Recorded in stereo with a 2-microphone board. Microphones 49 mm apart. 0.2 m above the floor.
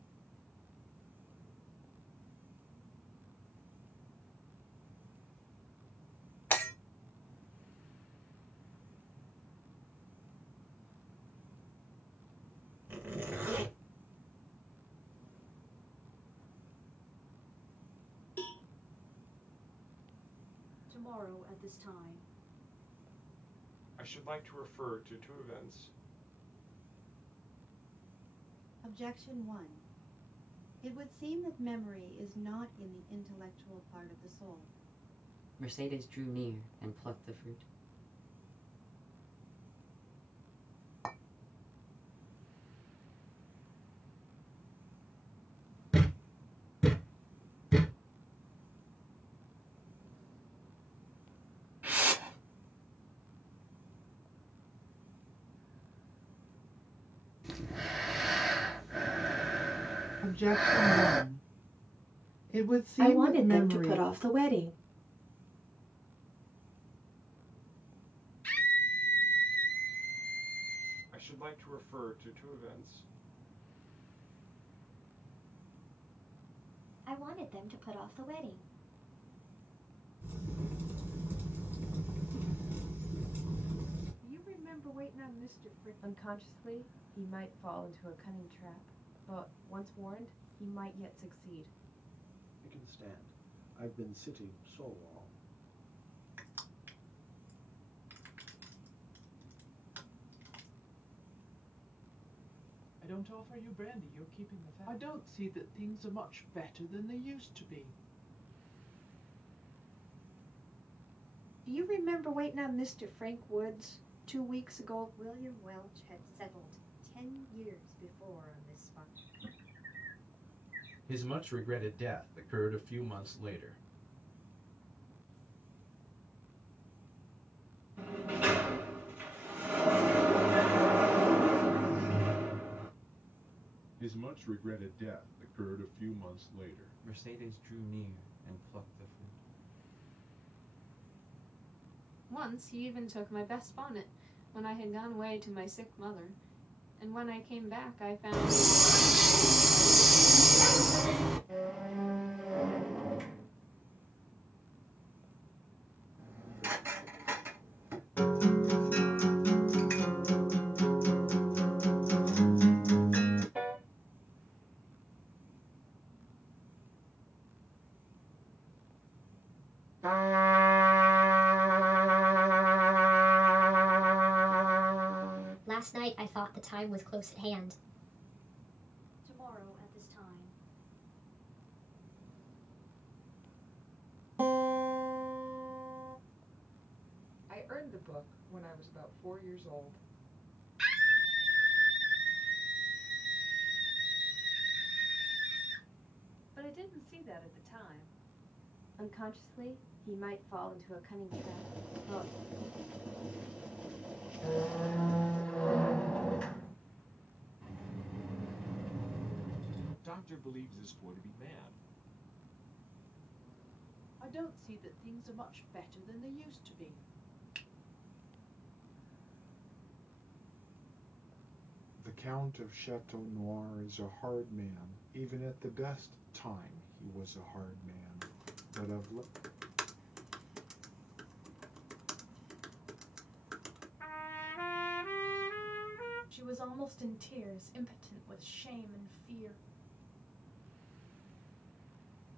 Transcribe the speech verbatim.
Tomorrow at this time. I should like to refer to two events. Objection one. It would seem that memory is not in the intellectual part of the soul. Mercedes drew near and plucked the fruit. Objection one. It would seem I wanted that memory... them to put off the wedding. I should like to refer to two events. I wanted them to put off the wedding. You remember waiting on Mister Frick? Unconsciously, he might fall into a cunning trap. But once warned, he might yet succeed. I can stand. I've been sitting so long. I don't offer you brandy, you're keeping the fat. I don't see that things are much better than they used to be. Do you remember waiting on Mister Frank Woods two weeks ago? William Welch had settled ten years before on this spot. His much regretted death occurred a few months later. His much regretted death occurred a few months later. Mercedes drew near and plucked the fruit. Once he even took my best bonnet when I had gone away to my sick mother. And when I came back, I found... Last night I thought the time was close at hand. Tomorrow at this time. I earned the book when I was about four years old. But I didn't see that at the time. Unconsciously, he might fall into a cunning trap. Oh. Doctor believes this boy to be mad. I don't see that things are much better than they used to be. The Count of Chateau Noir is a hard man. Even at the best time, he was a hard man. But of le- She was almost in tears, impotent with shame and fear.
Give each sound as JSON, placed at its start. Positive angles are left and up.
{"t": 6.5, "sound": "breaking glass", "side_deg": 45, "distance_m": 1.4}
{"t": 12.9, "sound": "a zipper", "side_deg": -50, "distance_m": 2.0}
{"t": 18.4, "sound": "a cowbell", "side_deg": 45, "distance_m": 0.8}
{"t": 20.9, "sound": "a woman speaking", "side_deg": -45, "distance_m": 2.0}
{"t": 24.0, "sound": "a man speaking", "side_deg": 20, "distance_m": 1.1}
{"t": 28.8, "sound": "a woman speaking", "side_deg": -20, "distance_m": 1.1}
{"t": 35.6, "sound": "a man speaking", "side_deg": -25, "distance_m": 1.5}
{"t": 41.0, "sound": "a clink", "side_deg": -5, "distance_m": 0.7}
{"t": 45.9, "sound": "a thud", "side_deg": 10, "distance_m": 0.6}
{"t": 51.8, "sound": "a whoosh", "side_deg": -40, "distance_m": 1.9}
{"t": 57.4, "sound": "breathing", "side_deg": -5, "distance_m": 0.6}
{"t": 60.2, "sound": "a woman speaking", "side_deg": 35, "distance_m": 1.2}
{"t": 63.0, "sound": "a woman speaking", "side_deg": -35, "distance_m": 1.9}
{"t": 68.4, "sound": "a scream", "side_deg": 35, "distance_m": 1.6}
{"t": 71.1, "sound": "a man speaking", "side_deg": -45, "distance_m": 1.7}
{"t": 77.1, "sound": "a woman speaking", "side_deg": -35, "distance_m": 2.0}
{"t": 80.2, "sound": "a crack", "side_deg": -50, "distance_m": 2.5}
{"t": 84.2, "sound": "a woman speaking", "side_deg": -50, "distance_m": 2.5}
{"t": 86.0, "sound": "a woman speaking", "side_deg": 20, "distance_m": 1.1}
{"t": 92.6, "sound": "a man speaking", "side_deg": -50, "distance_m": 1.5}
{"t": 96.4, "sound": "crushing", "side_deg": -50, "distance_m": 2.5}
{"t": 103.0, "sound": "a woman speaking", "side_deg": 20, "distance_m": 1.0}
{"t": 104.9, "sound": "a woman speaking", "side_deg": 15, "distance_m": 1.0}
{"t": 111.7, "sound": "a woman speaking", "side_deg": -15, "distance_m": 1.2}
{"t": 115.2, "sound": "a woman speaking", "side_deg": -25, "distance_m": 1.2}
{"t": 119.2, "sound": "a bird", "side_deg": -55, "distance_m": 0.7}
{"t": 121.1, "sound": "a man speaking", "side_deg": -30, "distance_m": 1.4}
{"t": 128.0, "sound": "a sliding door", "side_deg": -40, "distance_m": 2.0}
{"t": 134.0, "sound": "a man speaking", "side_deg": -25, "distance_m": 1.1}
{"t": 137.0, "sound": "a man speaking", "side_deg": -50, "distance_m": 2.0}
{"t": 142.3, "sound": "a woman speaking", "side_deg": -20, "distance_m": 1.2}
{"t": 148.3, "sound": "a hiss", "side_deg": -5, "distance_m": 0.6}
{"t": 151.5, "sound": "a squeak", "side_deg": -10, "distance_m": 0.5}
{"t": 156.2, "sound": "dishes clattering", "side_deg": -55, "distance_m": 1.3}
{"t": 158.2, "sound": "a guitar", "side_deg": 40, "distance_m": 1.2}
{"t": 163.6, "sound": "a piano", "side_deg": -30, "distance_m": 1.1}
{"t": 170.0, "sound": "a trumpet", "side_deg": -70, "distance_m": 1.3}
{"t": 175.7, "sound": "a woman speaking", "side_deg": -15, "distance_m": 1.5}
{"t": 179.2, "sound": "a woman speaking", "side_deg": -50, "distance_m": 2.5}
{"t": 184.4, "sound": "a guitar", "side_deg": -45, "distance_m": 0.6}
{"t": 187.5, "sound": "a woman speaking", "side_deg": -35, "distance_m": 1.6}
{"t": 190.8, "sound": "a scream", "side_deg": -15, "distance_m": 1.4}
{"t": 196.6, "sound": "a woman speaking", "side_deg": 5, "distance_m": 1.3}
{"t": 199.0, "sound": "a woman speaking", "side_deg": 20, "distance_m": 1.6}
{"t": 201.3, "sound": "boiling", "side_deg": -25, "distance_m": 1.3}
{"t": 204.4, "sound": "a squeak", "side_deg": 25, "distance_m": 0.6}
{"t": 207.6, "sound": "a sliding door", "side_deg": -10, "distance_m": 1.3}
{"t": 210.0, "sound": "a man speaking", "side_deg": 20, "distance_m": 1.0}
{"t": 214.2, "sound": "a woman speaking", "side_deg": 5, "distance_m": 1.0}
{"t": 217.6, "sound": "a finger snap", "side_deg": -20, "distance_m": 0.8}
{"t": 222.0, "sound": "a man speaking", "side_deg": -55, "distance_m": 1.7}
{"t": 228.2, "sound": "typing on a keyboard", "side_deg": -15, "distance_m": 0.5}
{"t": 234.0, "sound": "a trumpet", "side_deg": 50, "distance_m": 0.5}
{"t": 236.3, "sound": "a woman speaking", "side_deg": -25, "distance_m": 1.7}